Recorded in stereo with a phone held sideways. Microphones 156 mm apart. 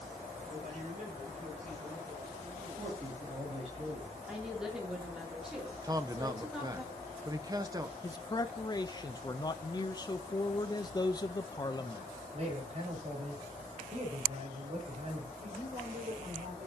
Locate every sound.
0.5 s a man speaking: 60° right (ahead or behind), 5.5 m
2.8 s a man speaking: 40° right (ahead or behind), 6.5 m
4.3 s a woman speaking: 5° right (ahead or behind), 2.5 m
5.8 s a man speaking: 25° right (ahead or behind), 0.6 m
8.0 s a man speaking: 25° left (ahead or behind), 0.5 m
12.3 s a man speaking: 45° right (ahead or behind), 3 m
15.4 s a woman speaking: 60° right (ahead or behind), 5 m